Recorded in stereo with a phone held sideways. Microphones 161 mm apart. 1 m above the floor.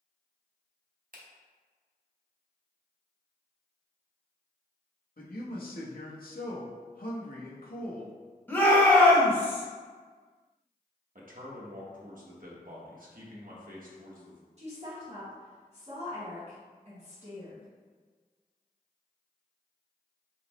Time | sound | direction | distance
1.1 | a finger snap | 65° right (ahead or behind) | 0.9 m
5.2 | a man speaking | 65° left (ahead or behind) | 0.9 m
8.5 | a shout | 10° left (ahead or behind) | 1.1 m
11.2 | a man speaking | 60° right (ahead or behind) | 1.0 m
14.6 | a woman speaking | 45° right (ahead or behind) | 1.7 m